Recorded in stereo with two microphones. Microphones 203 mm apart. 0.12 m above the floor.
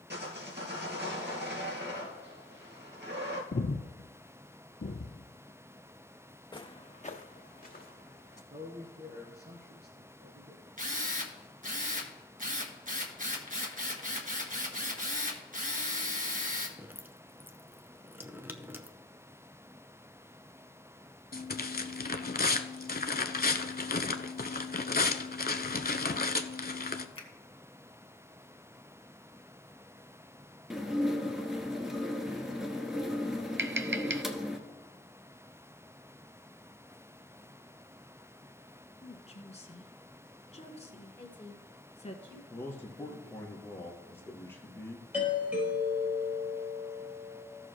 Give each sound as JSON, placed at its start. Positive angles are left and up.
{"t": 0.1, "sound": "sawing", "side_deg": -55, "distance_m": 2.5}
{"t": 3.5, "sound": "breathing", "side_deg": 50, "distance_m": 0.7}
{"t": 6.5, "sound": "footsteps", "side_deg": 20, "distance_m": 0.8}
{"t": 8.5, "sound": "a man speaking", "side_deg": -50, "distance_m": 1.7}
{"t": 10.8, "sound": "a drill", "side_deg": -40, "distance_m": 1.4}
{"t": 16.8, "sound": "dripping", "side_deg": -10, "distance_m": 0.6}
{"t": 21.3, "sound": "tearing paper", "side_deg": 45, "distance_m": 0.6}
{"t": 27.1, "sound": "a finger snap", "side_deg": 25, "distance_m": 1.4}
{"t": 30.7, "sound": "dishes clattering", "side_deg": 0, "distance_m": 1.1}
{"t": 33.6, "sound": "tapping", "side_deg": -65, "distance_m": 0.6}
{"t": 39.0, "sound": "a woman speaking", "side_deg": 30, "distance_m": 1.2}
{"t": 41.2, "sound": "a woman speaking", "side_deg": 10, "distance_m": 1.8}
{"t": 42.5, "sound": "a man speaking", "side_deg": 10, "distance_m": 2.5}
{"t": 45.1, "sound": "a doorbell", "side_deg": -5, "distance_m": 4.5}